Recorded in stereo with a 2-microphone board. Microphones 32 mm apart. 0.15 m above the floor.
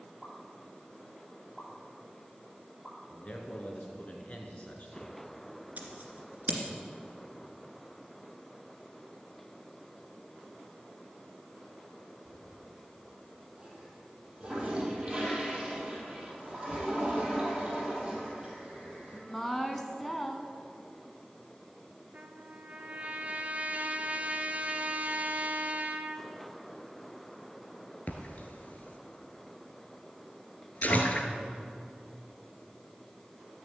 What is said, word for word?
Therefore, let us put an end to such dealing. Marcel.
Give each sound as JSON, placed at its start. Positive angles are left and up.
{"t": 0.2, "sound": "a pop", "side_deg": 10, "distance_m": 3.0}
{"t": 3.1, "sound": "a man speaking", "side_deg": 40, "distance_m": 2.5}
{"t": 5.8, "sound": "scissors", "side_deg": -50, "distance_m": 2.5}
{"t": 12.2, "sound": "a toilet flushing", "side_deg": -30, "distance_m": 3.0}
{"t": 19.1, "sound": "a woman speaking", "side_deg": 5, "distance_m": 1.1}
{"t": 22.1, "sound": "a trumpet", "side_deg": -45, "distance_m": 0.8}
{"t": 28.1, "sound": "a splash", "side_deg": 55, "distance_m": 1.5}